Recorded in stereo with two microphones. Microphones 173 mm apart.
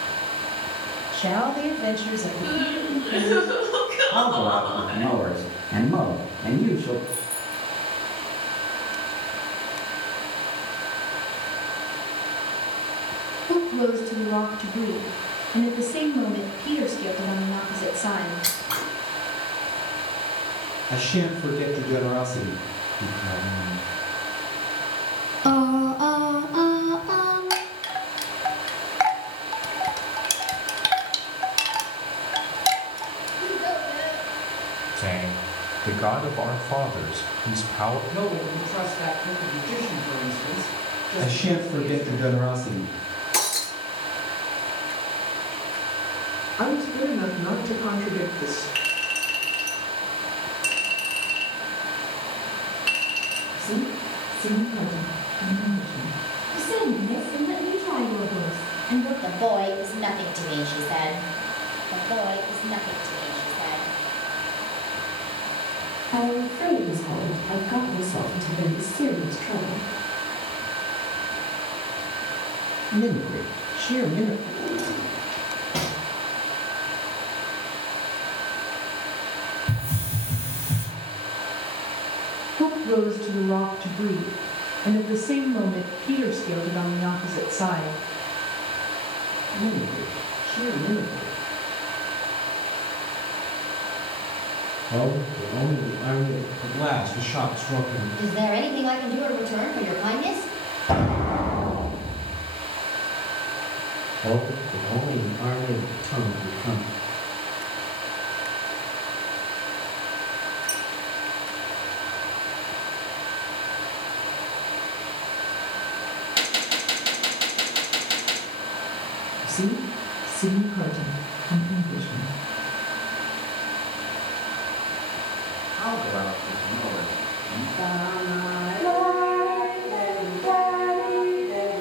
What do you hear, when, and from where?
1.1 s a woman speaking: 30° right (ahead or behind), 1.1 m; by 3.4 s 65° left (ahead or behind), 2.5 m
2.4 s crying: 25° left (ahead or behind), 3.5 m
4.1 s a man speaking: 20° left (ahead or behind), 1.3 m
7.1 s keys jangling: 20° right (ahead or behind), 0.6 m
13.5 s a woman speaking: 45° left (ahead or behind), 1.6 m
18.4 s scissors: 5° left (ahead or behind), 2 m
20.9 s a man speaking: 40° left (ahead or behind), 1.6 m
25.4 s singing: 45° right (ahead or behind), 0.6 m
27.5 s a chime: 20° right (ahead or behind), 0.5 m
33.4 s a child speaking: 55° left (ahead or behind), 1.2 m
35.0 s a man speaking: 5° right (ahead or behind), 1.0 m
38.1 s a woman speaking: 30° left (ahead or behind), 3 m
41.2 s a man speaking: 20° right (ahead or behind), 1.5 m
43.3 s breaking glass: 70° left (ahead or behind), 1.5 m
46.6 s a woman speaking: 15° left (ahead or behind), 2.5 m
48.8 s a clink: centre (ahead or behind), 2 m
53.5 s a woman speaking: 45° left (ahead or behind), 3.5 m
56.5 s a woman speaking: 5° right (ahead or behind), 2.5 m
59.2 s a woman speaking: 40° right (ahead or behind), 1.6 m
61.9 s a woman speaking: 35° right (ahead or behind), 1.3 m
66.1 s a woman speaking: 50° left (ahead or behind), 2 m
72.9 s a man speaking: 45° left (ahead or behind), 2.0 m
74.4 s a drawer: 35° left (ahead or behind), 2.5 m
79.7 s a hiss: 15° left (ahead or behind), 1.1 m
82.6 s a woman speaking: 5° right (ahead or behind), 1.4 m
89.5 s a man speaking: 30° left (ahead or behind), 3 m
94.9 s a man speaking: 20° left (ahead or behind), 4 m
96.6 s a man speaking: 5° left (ahead or behind), 1.4 m
98.2 s a woman speaking: 40° right (ahead or behind), 1.9 m
100.9 s an explosion: 25° left (ahead or behind), 2.5 m
104.2 s a man speaking: 10° right (ahead or behind), 1.3 m
110.7 s a squeak: 20° right (ahead or behind), 1.5 m
116.4 s a gunshot: 30° right (ahead or behind), 0.8 m
119.4 s a woman speaking: 45° left (ahead or behind), 3 m
125.8 s a man speaking: 10° left (ahead or behind), 3 m
127.8 s singing: 55° left (ahead or behind), 3 m